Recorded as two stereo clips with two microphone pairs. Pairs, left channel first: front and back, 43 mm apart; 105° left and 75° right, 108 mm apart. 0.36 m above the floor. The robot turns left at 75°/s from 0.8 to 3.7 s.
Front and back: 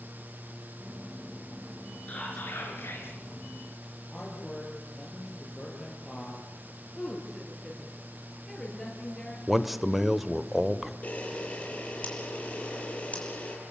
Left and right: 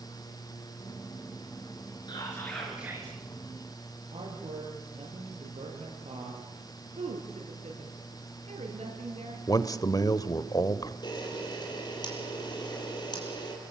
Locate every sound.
2.1 s whispering: 55° left, 5 m; by 3.2 s 25° right, 5 m
4.1 s a woman speaking: 90° right, 9 m
7.0 s a woman speaking: 80° right, 6.5 m
9.5 s a man speaking: 95° left, 1.1 m
11.0 s a camera shutter: 55° left, 5 m